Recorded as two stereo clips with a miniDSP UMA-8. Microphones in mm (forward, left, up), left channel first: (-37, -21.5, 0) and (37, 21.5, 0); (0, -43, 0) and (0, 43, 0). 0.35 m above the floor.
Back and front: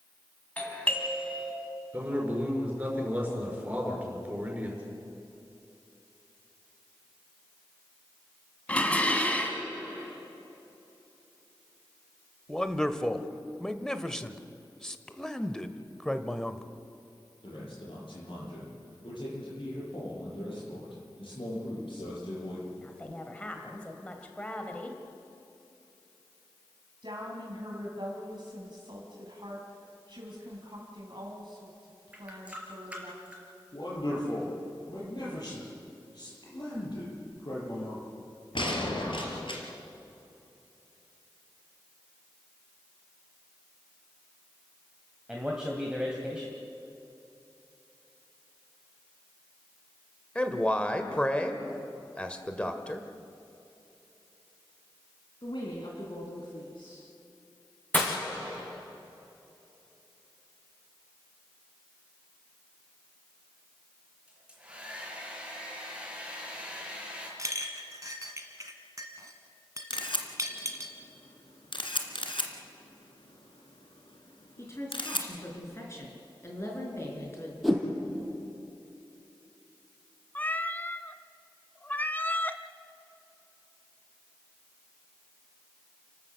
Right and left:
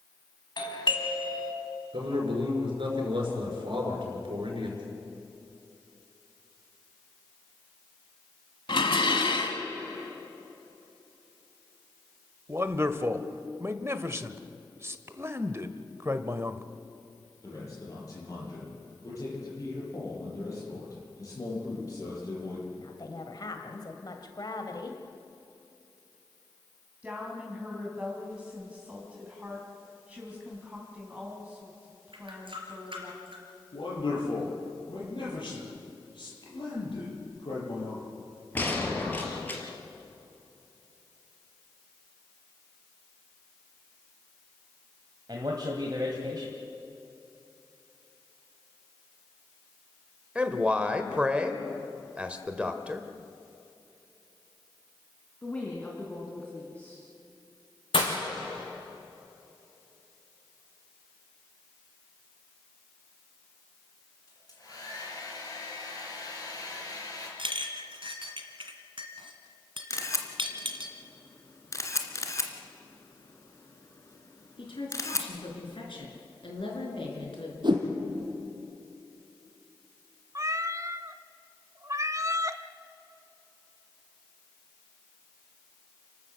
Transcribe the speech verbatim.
Governor Balloon was nothing less than a father to the poor idiot. Wonderful! Magnificent! Splendid! Cried my uncle. The rest of our two hundred were taken to Peter Hall under escort, in small groups so as to avoid... Nothing ever happens with much gravity. Down in her rebellious, insulted heart, she was concocting all sorts of plans for her life. Wonderful! Magnificent! Splendid! Cried my uncle. And what shall be their education? And why, pray? Asked the doctor. The weaning of the golden fleece. He turned passion for confection and lever and bacon into a...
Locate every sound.
0.6 s a doorbell: 80° right, 4 m
1.9 s a man speaking: 105° left, 6 m
8.7 s dishes clattering: 75° right, 1.7 m
12.5 s a man speaking: 130° left, 1.1 m
17.4 s a man speaking: 140° right, 9.5 m
22.8 s a woman speaking: 80° right, 2 m
27.0 s a woman speaking: 15° left, 3.5 m
32.1 s a running tap: 105° left, 4 m
33.7 s a man speaking: 115° right, 8 m
38.5 s a gunshot: 160° right, 3.5 m
45.3 s a man speaking: 110° left, 2 m
50.4 s a man speaking: 150° left, 1.5 m
55.4 s a woman speaking: 165° right, 3 m
57.9 s breaking glass: 80° right, 4.5 m
64.3 s a hair dryer: 45° right, 5 m
67.4 s a clink: 80° left, 1.7 m
69.9 s a camera shutter: 140° right, 2.0 m
74.6 s a woman speaking: 95° right, 5 m
77.6 s a whoosh: 120° left, 3 m
80.3 s a cat meowing: 140° left, 0.7 m